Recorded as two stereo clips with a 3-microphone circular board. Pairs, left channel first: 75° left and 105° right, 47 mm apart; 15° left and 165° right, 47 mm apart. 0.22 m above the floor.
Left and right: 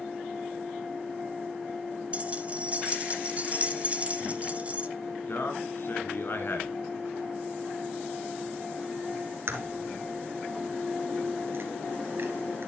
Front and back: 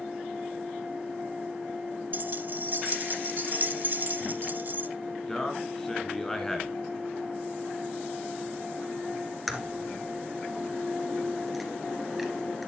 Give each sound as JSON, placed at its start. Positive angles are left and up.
{"t": 2.1, "sound": "keys jangling", "azimuth_deg": -150, "distance_m": 1.0}
{"t": 5.3, "sound": "a man speaking", "azimuth_deg": 90, "distance_m": 2.5}
{"t": 9.5, "sound": "a crack", "azimuth_deg": -75, "distance_m": 1.7}